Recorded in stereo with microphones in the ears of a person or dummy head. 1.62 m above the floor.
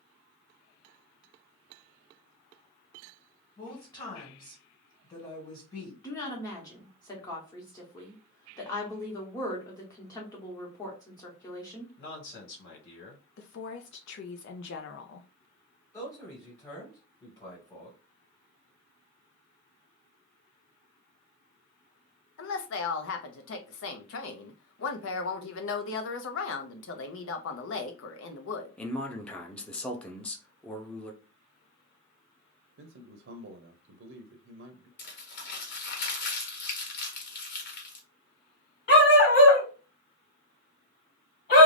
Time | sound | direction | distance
3.6 | a woman speaking | 25° left (ahead or behind) | 1.5 m
6.0 | a woman speaking | 20° left (ahead or behind) | 1.1 m
12.0 | a man speaking | 80° left | 1.5 m
13.4 | a woman speaking | 65° left (ahead or behind) | 0.5 m
15.9 | a man speaking | 20° left (ahead or behind) | 1.4 m
22.4 | a woman speaking | 75° left (ahead or behind) | 0.7 m
28.8 | a man speaking | 5° left (ahead or behind) | 0.6 m
32.8 | a man speaking | 75° right (ahead or behind) | 0.6 m
35.0 | crumpling | 60° left (ahead or behind) | 1.1 m
38.9 | a dog barking | 55° left (ahead or behind) | 1.8 m